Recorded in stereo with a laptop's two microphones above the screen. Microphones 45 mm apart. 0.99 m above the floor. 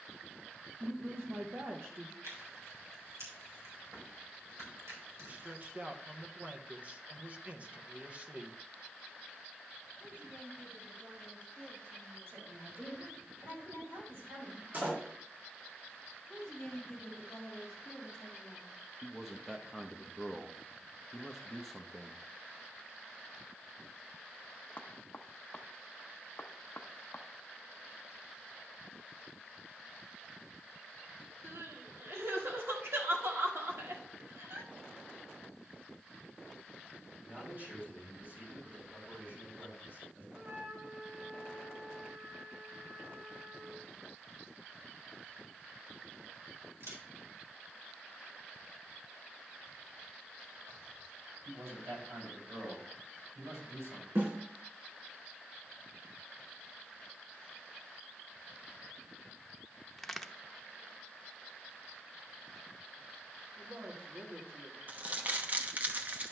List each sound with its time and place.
0.8 s a woman speaking: 50° right (ahead or behind), 1.0 m
2.2 s tearing paper: 80° right, 4.5 m
5.2 s a man speaking: 30° right (ahead or behind), 0.8 m
10.0 s a woman speaking: 40° right (ahead or behind), 1.8 m
12.3 s a woman speaking: 65° right (ahead or behind), 5 m
14.7 s a door slam: 40° right (ahead or behind), 1.8 m
16.3 s a woman speaking: 20° left (ahead or behind), 1.9 m
19.0 s a man speaking: 5° right (ahead or behind), 0.9 m
24.8 s knocking: 45° left (ahead or behind), 0.5 m
31.4 s crying: 65° right (ahead or behind), 1.6 m
37.2 s a man speaking: 45° right (ahead or behind), 4.5 m
40.3 s a flute: 60° right (ahead or behind), 3.5 m
46.8 s a camera shutter: 70° right (ahead or behind), 3 m
51.5 s a man speaking: 80° right, 5.5 m
54.1 s a snare drum: 80° right, 3.5 m
60.0 s a crack: 5° left (ahead or behind), 0.6 m
63.6 s a man speaking: 70° right (ahead or behind), 2 m
64.9 s crumpling: 40° right (ahead or behind), 1.0 m